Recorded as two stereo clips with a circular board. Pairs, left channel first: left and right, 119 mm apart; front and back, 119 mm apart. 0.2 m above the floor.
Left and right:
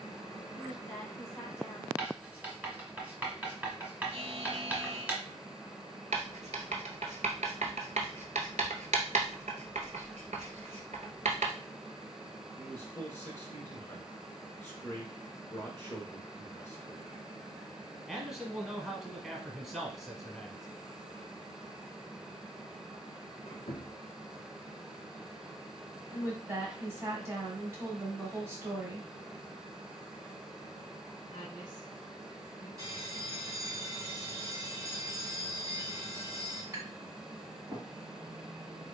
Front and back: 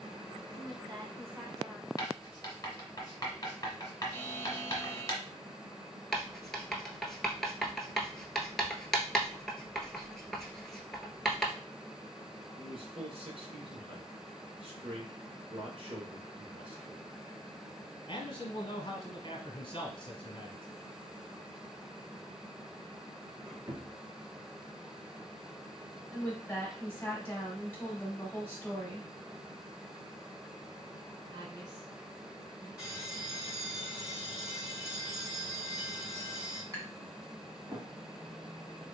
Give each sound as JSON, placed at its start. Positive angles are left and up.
{"t": 0.5, "sound": "a woman speaking", "azimuth_deg": 145, "distance_m": 1.3}
{"t": 2.0, "sound": "writing", "azimuth_deg": -25, "distance_m": 1.6}
{"t": 4.1, "sound": "a buzzer", "azimuth_deg": -65, "distance_m": 0.6}
{"t": 6.1, "sound": "writing", "azimuth_deg": -90, "distance_m": 1.0}
{"t": 12.6, "sound": "a man speaking", "azimuth_deg": 155, "distance_m": 2.0}
{"t": 18.1, "sound": "a man speaking", "azimuth_deg": -5, "distance_m": 1.4}
{"t": 23.4, "sound": "a squeak", "azimuth_deg": 120, "distance_m": 1.5}
{"t": 26.1, "sound": "a woman speaking", "azimuth_deg": -50, "distance_m": 1.4}
{"t": 31.3, "sound": "a woman speaking", "azimuth_deg": 130, "distance_m": 1.9}
{"t": 32.8, "sound": "a bell", "azimuth_deg": -110, "distance_m": 1.8}
{"t": 36.7, "sound": "tapping", "azimuth_deg": -140, "distance_m": 1.6}